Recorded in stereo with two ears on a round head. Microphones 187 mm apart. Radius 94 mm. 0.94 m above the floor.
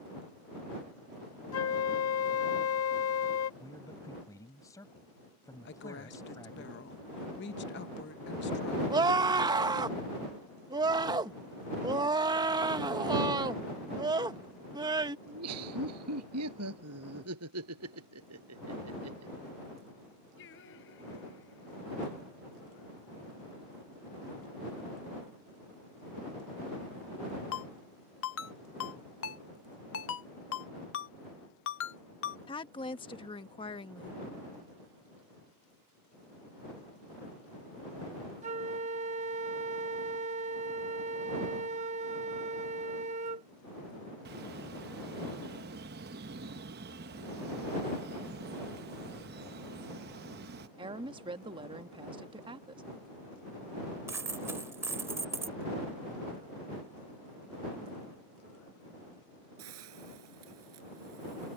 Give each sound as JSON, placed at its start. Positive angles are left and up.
{"t": 1.5, "sound": "a flute", "side_deg": 70}
{"t": 3.6, "sound": "a man speaking", "side_deg": 15}
{"t": 5.7, "sound": "a woman speaking", "side_deg": 55}
{"t": 8.9, "sound": "a scream", "side_deg": -20}
{"t": 15.3, "sound": "laughter", "side_deg": -85}
{"t": 20.4, "sound": "singing", "side_deg": 60}
{"t": 27.5, "sound": "a ringtone", "side_deg": 70}
{"t": 32.5, "sound": "a woman speaking", "side_deg": 25}
{"t": 38.4, "sound": "a flute", "side_deg": -35}
{"t": 44.2, "sound": "a bird", "side_deg": -50}
{"t": 50.8, "sound": "a woman speaking", "side_deg": -25}
{"t": 54.1, "sound": "a dropped coin", "side_deg": -15}
{"t": 59.6, "sound": "a hiss", "side_deg": -85}